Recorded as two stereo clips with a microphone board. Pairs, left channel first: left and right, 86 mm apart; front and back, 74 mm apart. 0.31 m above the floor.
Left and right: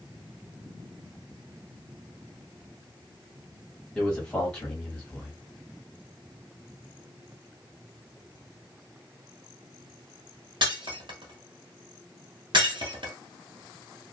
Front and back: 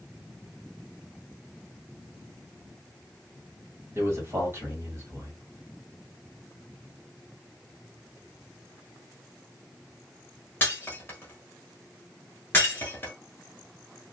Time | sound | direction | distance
4.0 | a man speaking | 165° left | 1.7 m
10.6 | breaking glass | 65° right | 1.3 m